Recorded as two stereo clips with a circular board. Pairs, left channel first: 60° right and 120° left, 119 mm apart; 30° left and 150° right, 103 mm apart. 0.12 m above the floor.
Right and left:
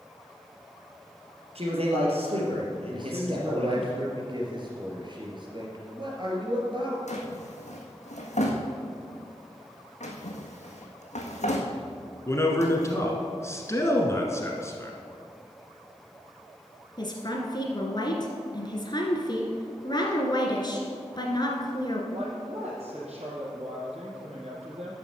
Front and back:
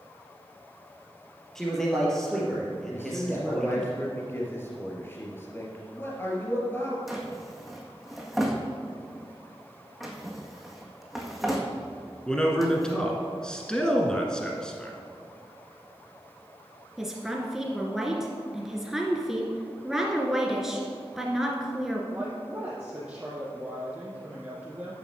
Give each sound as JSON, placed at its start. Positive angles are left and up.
{"t": 1.6, "sound": "a man speaking", "azimuth_deg": 115, "distance_m": 3.0}
{"t": 2.9, "sound": "a man speaking", "azimuth_deg": 90, "distance_m": 2.5}
{"t": 7.1, "sound": "a drawer", "azimuth_deg": -60, "distance_m": 1.7}
{"t": 12.3, "sound": "a man speaking", "azimuth_deg": -45, "distance_m": 1.6}
{"t": 17.0, "sound": "a woman speaking", "azimuth_deg": -70, "distance_m": 1.9}
{"t": 22.1, "sound": "a woman speaking", "azimuth_deg": 135, "distance_m": 4.0}